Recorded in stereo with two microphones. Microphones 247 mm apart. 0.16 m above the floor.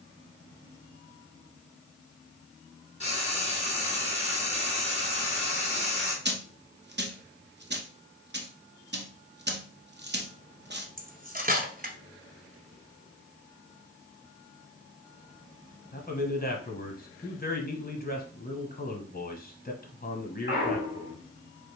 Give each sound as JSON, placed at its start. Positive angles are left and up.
{"t": 3.0, "sound": "frying", "side_deg": 25, "distance_m": 2.0}
{"t": 6.2, "sound": "a dropped coin", "side_deg": -45, "distance_m": 0.7}
{"t": 11.0, "sound": "cutlery clinking", "side_deg": -35, "distance_m": 1.0}
{"t": 15.9, "sound": "a man speaking", "side_deg": 35, "distance_m": 1.2}
{"t": 20.5, "sound": "a clunk", "side_deg": 40, "distance_m": 1.5}